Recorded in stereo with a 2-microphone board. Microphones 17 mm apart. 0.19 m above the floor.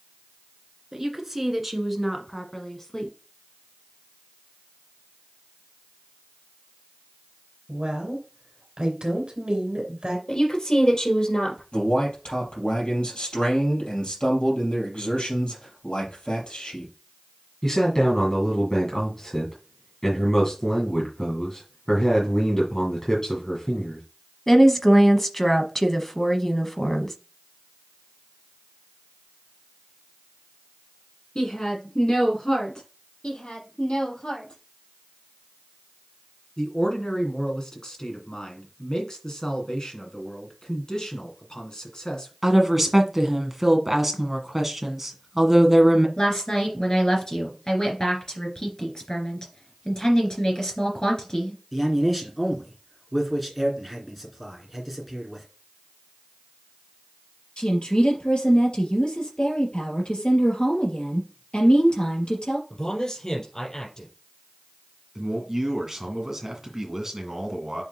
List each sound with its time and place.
0.9 s a woman speaking: 20° right (ahead or behind), 2 m; by 3.2 s 35° left (ahead or behind), 1.4 m
7.7 s a woman speaking: 55° right (ahead or behind), 3 m
10.3 s a woman speaking: 50° left (ahead or behind), 4 m
11.7 s a man speaking: 75° left (ahead or behind), 4.5 m
17.6 s a man speaking: 30° left (ahead or behind), 1.9 m
24.5 s a woman speaking: 20° left (ahead or behind), 1.1 m
31.4 s a woman speaking: 45° left (ahead or behind), 1.9 m
33.2 s a woman speaking: 80° left, 4.5 m
36.6 s a man speaking: 45° left (ahead or behind), 2 m
42.4 s a woman speaking: 10° right (ahead or behind), 1.6 m
46.2 s a woman speaking: 40° left (ahead or behind), 2.5 m
51.7 s a man speaking: centre (ahead or behind), 3 m
57.6 s a woman speaking: 70° left (ahead or behind), 3.5 m
62.7 s a man speaking: 40° left (ahead or behind), 4.5 m
65.2 s a man speaking: 25° right (ahead or behind), 2.0 m